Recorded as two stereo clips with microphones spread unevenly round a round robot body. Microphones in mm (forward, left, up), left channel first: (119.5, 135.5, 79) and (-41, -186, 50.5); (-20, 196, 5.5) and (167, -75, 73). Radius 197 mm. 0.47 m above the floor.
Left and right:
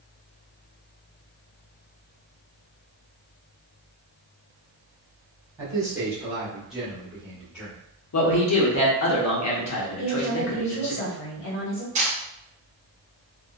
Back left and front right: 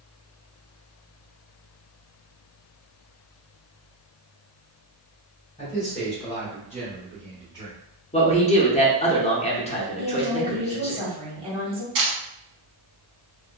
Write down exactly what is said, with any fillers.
What would he do with that other long advertisement of Choice Bakeries? It's just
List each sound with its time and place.
5.6 s a man speaking: 170° left, 1.6 m; by 7.8 s 25° right, 1.7 m
8.1 s a man speaking: 80° left, 1.0 m
10.0 s a woman speaking: 25° left, 1.4 m
11.9 s a camera shutter: 45° right, 0.8 m